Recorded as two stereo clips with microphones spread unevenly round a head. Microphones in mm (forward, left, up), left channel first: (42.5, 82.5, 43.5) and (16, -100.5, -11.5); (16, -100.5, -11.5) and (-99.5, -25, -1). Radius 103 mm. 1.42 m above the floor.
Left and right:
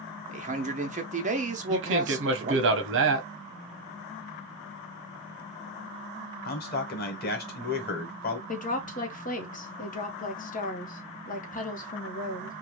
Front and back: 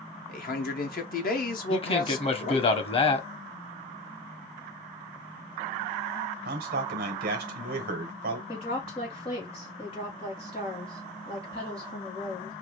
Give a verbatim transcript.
eight hundred fifty days will You can't get much good out of that. I'm stuck and I dashed into a herd. Probably. They dropped like flakes. They dropped like stars, like petals from a rose.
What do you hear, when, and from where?
0.3 s a man speaking: 45° right, 1.0 m
1.7 s a man speaking: 85° right, 1.0 m
6.5 s a man speaking: 130° left, 1.1 m
8.5 s a woman speaking: 30° left, 1.1 m